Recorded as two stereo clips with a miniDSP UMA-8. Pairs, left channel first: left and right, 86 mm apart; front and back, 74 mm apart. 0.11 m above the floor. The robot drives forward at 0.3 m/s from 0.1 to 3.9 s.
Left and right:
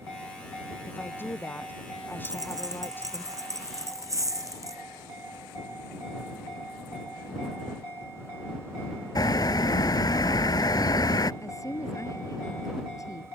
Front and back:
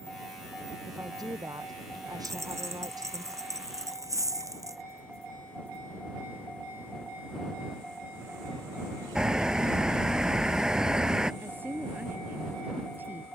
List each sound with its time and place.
0.9 s a woman speaking: 155° left
2.2 s a dropped coin: 130° right; by 4.8 s 140° right
9.2 s a bird: 100° left
11.4 s a woman speaking: 125° left